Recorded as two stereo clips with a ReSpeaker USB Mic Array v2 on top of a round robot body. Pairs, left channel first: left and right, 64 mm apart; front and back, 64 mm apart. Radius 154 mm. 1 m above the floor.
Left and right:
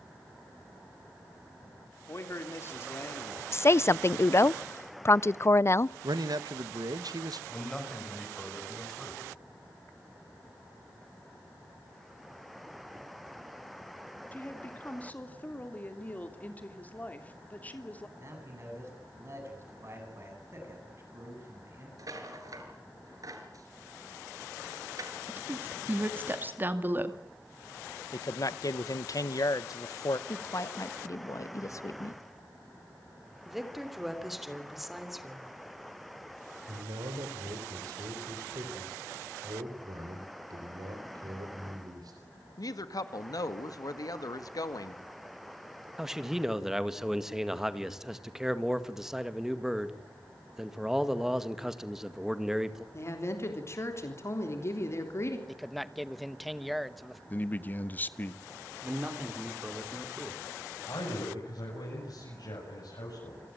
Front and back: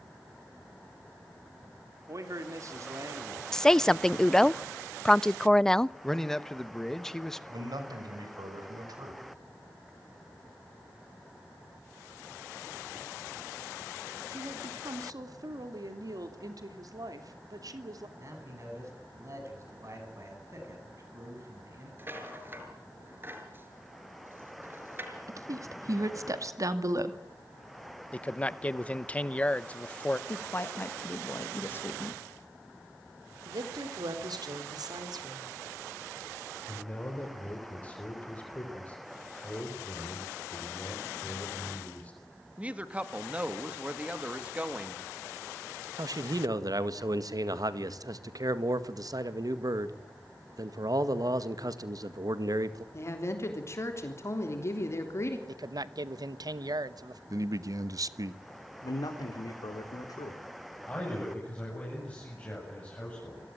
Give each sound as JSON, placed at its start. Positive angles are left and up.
{"t": 2.1, "sound": "a man speaking", "azimuth_deg": 140, "distance_m": 2.5}
{"t": 3.5, "sound": "a woman speaking", "azimuth_deg": 75, "distance_m": 0.7}
{"t": 6.0, "sound": "a man speaking", "azimuth_deg": -85, "distance_m": 1.3}
{"t": 7.5, "sound": "a man speaking", "azimuth_deg": 175, "distance_m": 6.5}
{"t": 14.3, "sound": "a woman speaking", "azimuth_deg": 155, "distance_m": 3.0}
{"t": 18.2, "sound": "a man speaking", "azimuth_deg": -140, "distance_m": 9.5}
{"t": 22.0, "sound": "a rattle", "azimuth_deg": -125, "distance_m": 3.5}
{"t": 25.3, "sound": "a woman speaking", "azimuth_deg": -150, "distance_m": 2.0}
{"t": 28.1, "sound": "a man speaking", "azimuth_deg": 70, "distance_m": 1.1}
{"t": 30.3, "sound": "a woman speaking", "azimuth_deg": 55, "distance_m": 1.7}
{"t": 33.5, "sound": "a woman speaking", "azimuth_deg": -175, "distance_m": 3.5}
{"t": 36.7, "sound": "a man speaking", "azimuth_deg": -70, "distance_m": 3.5}
{"t": 42.6, "sound": "a woman speaking", "azimuth_deg": 110, "distance_m": 2.0}
{"t": 46.0, "sound": "a man speaking", "azimuth_deg": -175, "distance_m": 2.0}
{"t": 52.9, "sound": "a woman speaking", "azimuth_deg": 45, "distance_m": 3.5}
{"t": 55.5, "sound": "a man speaking", "azimuth_deg": 180, "distance_m": 1.2}
{"t": 57.3, "sound": "a man speaking", "azimuth_deg": 155, "distance_m": 1.5}
{"t": 58.8, "sound": "a man speaking", "azimuth_deg": -20, "distance_m": 4.0}
{"t": 60.9, "sound": "a man speaking", "azimuth_deg": 70, "distance_m": 8.5}